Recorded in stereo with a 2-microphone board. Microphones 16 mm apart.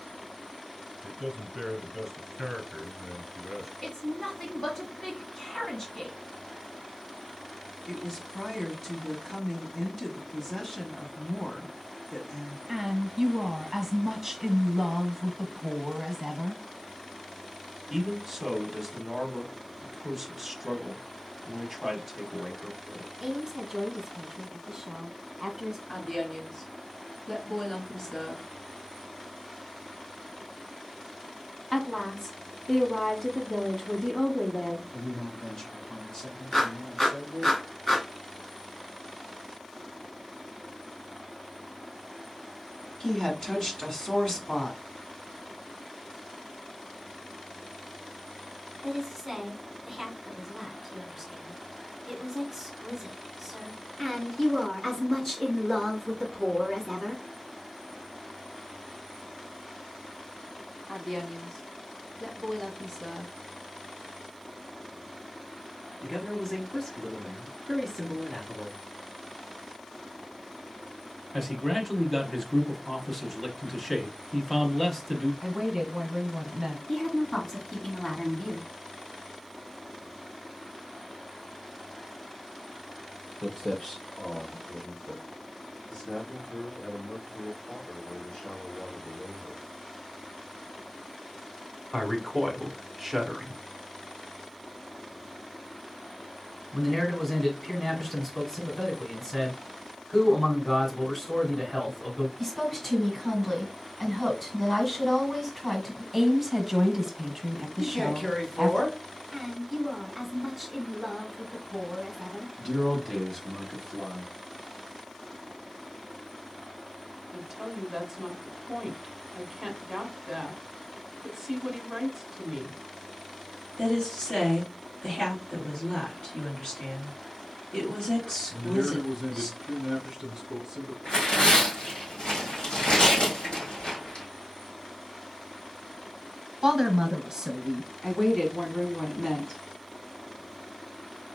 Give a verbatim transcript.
It doesn't bear the best of characters, then, yes. It's nothing but a big carriage gate. It was prior to your coming into the possession of more that Anne... And you are as much in love with the poor as ever? Even so does the Narmer Kosa struggle when we try to take away her plate. Ames had joined his patron at the show after his... And the onions. Let boil and preserve. At last, they arrived at the village where the ogre lived. And we won't venture upon the second thing. He had touched a sore spot. That is to say, the half that was left, you understand. It was exquisite, sir. And you are as much in love with the poor as ever? Add the onions. Let boil up and serve. The governor was a brisk little man, very simple and affable. As he gradually got his group of officers licked into shape, he found less to do. I waited, wondering what it meant. He had no thoughts of keeping the latter in view. Footsteps on the foot. The snapping curve at a mercurial fodder where the shallow water below her. I recoiled, shuddering. When the narrative was ended, Peer Napishton spoke sympathetically and said, "Who among the gods will restore thee to health, O good..." He spoke to me kindly, and hoped that I should always try to... Ames had joined his patron at the show. You can't carry forward. And you are as much in love with the poor as ever. Dear old days when I could fly. I tell you that's not the point. I can't doubt that. But see what he writes to me. That is to say, the half that was left, you understand. It was exquisite. And was ended. Peer Napishton spoke sympathetically. While their mother was so weak, I waited, wondering what it meant.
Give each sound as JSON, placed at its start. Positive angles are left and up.
{"t": 1.0, "sound": "a man speaking", "side_deg": -25, "distance_m": 1.5}
{"t": 3.8, "sound": "a woman speaking", "side_deg": 40, "distance_m": 1.9}
{"t": 7.9, "sound": "a woman speaking", "side_deg": 20, "distance_m": 1.3}
{"t": 12.7, "sound": "a woman speaking", "side_deg": -20, "distance_m": 1.0}
{"t": 17.9, "sound": "a man speaking", "side_deg": -5, "distance_m": 1.0}
{"t": 23.2, "sound": "a woman speaking", "side_deg": -30, "distance_m": 1.1}
{"t": 25.9, "sound": "a woman speaking", "side_deg": 25, "distance_m": 1.7}
{"t": 31.7, "sound": "a woman speaking", "side_deg": 30, "distance_m": 1.2}
{"t": 34.9, "sound": "a man speaking", "side_deg": 55, "distance_m": 2.0}
{"t": 36.5, "sound": "a clap", "side_deg": 30, "distance_m": 1.9}
{"t": 43.0, "sound": "a woman speaking", "side_deg": 40, "distance_m": 1.5}
{"t": 48.8, "sound": "a woman speaking", "side_deg": 5, "distance_m": 1.6}
{"t": 54.0, "sound": "a woman speaking", "side_deg": 25, "distance_m": 1.7}
{"t": 60.9, "sound": "a woman speaking", "side_deg": 30, "distance_m": 1.2}
{"t": 66.0, "sound": "a man speaking", "side_deg": 25, "distance_m": 1.2}
{"t": 71.3, "sound": "a man speaking", "side_deg": 20, "distance_m": 1.0}
{"t": 75.4, "sound": "a woman speaking", "side_deg": -25, "distance_m": 1.4}
{"t": 76.9, "sound": "a woman speaking", "side_deg": 45, "distance_m": 2.0}
{"t": 83.4, "sound": "footsteps", "side_deg": 55, "distance_m": 1.0}
{"t": 85.9, "sound": "a man speaking", "side_deg": 50, "distance_m": 3.0}
{"t": 91.9, "sound": "a man speaking", "side_deg": -5, "distance_m": 1.2}
{"t": 96.7, "sound": "a man speaking", "side_deg": 25, "distance_m": 1.7}
{"t": 102.4, "sound": "a woman speaking", "side_deg": 15, "distance_m": 1.9}
{"t": 106.1, "sound": "a woman speaking", "side_deg": -15, "distance_m": 1.1}
{"t": 107.8, "sound": "a man speaking", "side_deg": 45, "distance_m": 2.0}
{"t": 109.3, "sound": "a woman speaking", "side_deg": -5, "distance_m": 1.3}
{"t": 112.6, "sound": "a man speaking", "side_deg": 20, "distance_m": 1.2}
{"t": 117.3, "sound": "a woman speaking", "side_deg": -15, "distance_m": 1.2}
{"t": 123.8, "sound": "a woman speaking", "side_deg": 55, "distance_m": 3.0}
{"t": 128.5, "sound": "a man speaking", "side_deg": -20, "distance_m": 1.1}
{"t": 131.1, "sound": "tearing paper", "side_deg": 85, "distance_m": 2.5}
{"t": 136.6, "sound": "a woman speaking", "side_deg": -25, "distance_m": 1.0}
{"t": 138.0, "sound": "a woman speaking", "side_deg": 35, "distance_m": 1.9}